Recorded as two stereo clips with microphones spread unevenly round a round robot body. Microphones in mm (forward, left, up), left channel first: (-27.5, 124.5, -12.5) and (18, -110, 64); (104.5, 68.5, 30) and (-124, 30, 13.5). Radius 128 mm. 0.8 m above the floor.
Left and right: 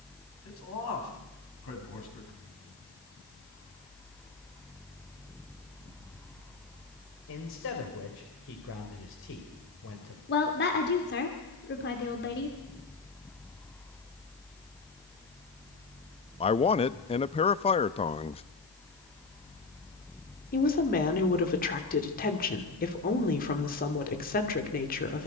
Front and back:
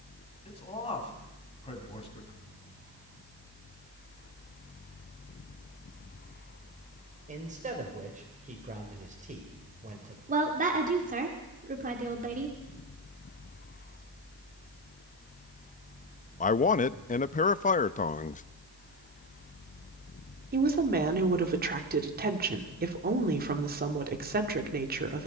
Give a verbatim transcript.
It's off, cried the horse quickly. Instead of which, he grounded his teeth, went to... Well, that I do, sir, replied the old lady. I want it and a pair of fire tongs. He was a man who would have attracted attention, if only from the somewhat eccentric nature of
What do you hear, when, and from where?
0.5 s a man speaking: 75° left, 7.5 m
7.3 s a man speaking: 130° left, 3 m
10.3 s a woman speaking: 135° left, 2.5 m
16.4 s a man speaking: 60° left, 0.7 m
20.5 s a woman speaking: 145° left, 2.5 m